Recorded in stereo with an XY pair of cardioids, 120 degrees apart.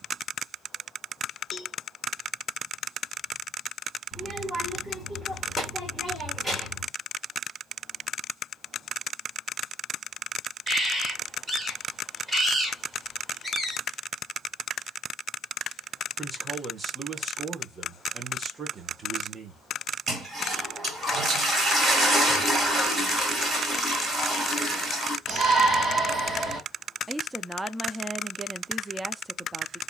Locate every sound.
1.5 s a cowbell: 30° left, 1.2 m
4.1 s a child speaking: 20° right, 2 m
10.7 s a bird: 20° right, 2 m
16.2 s a man speaking: 30° right, 1.4 m
20.1 s a toilet flushing: 35° right, 3 m
25.3 s a shout: 50° right, 2.5 m
27.1 s a woman speaking: 15° right, 0.6 m